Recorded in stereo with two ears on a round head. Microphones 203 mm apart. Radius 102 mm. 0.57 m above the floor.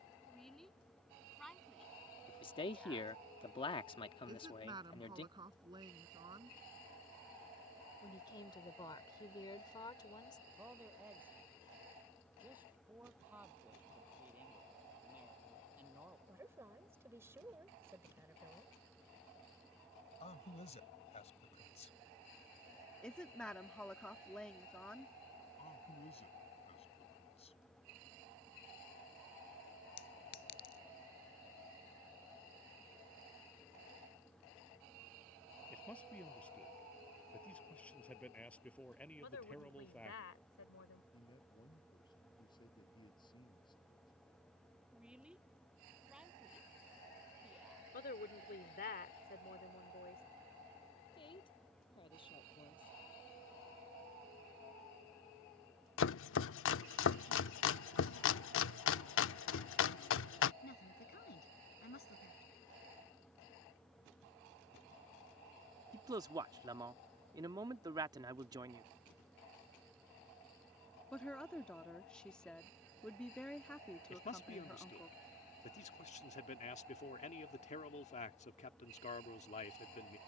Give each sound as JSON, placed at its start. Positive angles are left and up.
{"t": 0.3, "sound": "a woman speaking", "side_deg": 0}
{"t": 2.3, "sound": "a man speaking", "side_deg": 25}
{"t": 4.3, "sound": "a woman speaking", "side_deg": -20}
{"t": 8.0, "sound": "a woman speaking", "side_deg": 20}
{"t": 10.5, "sound": "a man speaking", "side_deg": -10}
{"t": 16.3, "sound": "a woman speaking", "side_deg": -10}
{"t": 20.2, "sound": "a man speaking", "side_deg": 30}
{"t": 23.0, "sound": "a woman speaking", "side_deg": 5}
{"t": 25.6, "sound": "a man speaking", "side_deg": 30}
{"t": 30.0, "sound": "a clink", "side_deg": 85}
{"t": 35.7, "sound": "a man speaking", "side_deg": 5}
{"t": 39.2, "sound": "a woman speaking", "side_deg": 70}
{"t": 41.1, "sound": "a man speaking", "side_deg": 20}
{"t": 44.9, "sound": "a woman speaking", "side_deg": -5}
{"t": 47.9, "sound": "a woman speaking", "side_deg": 40}
{"t": 51.2, "sound": "a woman speaking", "side_deg": 25}
{"t": 56.0, "sound": "chopping", "side_deg": 65}
{"t": 60.6, "sound": "a woman speaking", "side_deg": 50}
{"t": 65.9, "sound": "a man speaking", "side_deg": -20}
{"t": 71.1, "sound": "a woman speaking", "side_deg": 5}
{"t": 74.1, "sound": "a man speaking", "side_deg": 35}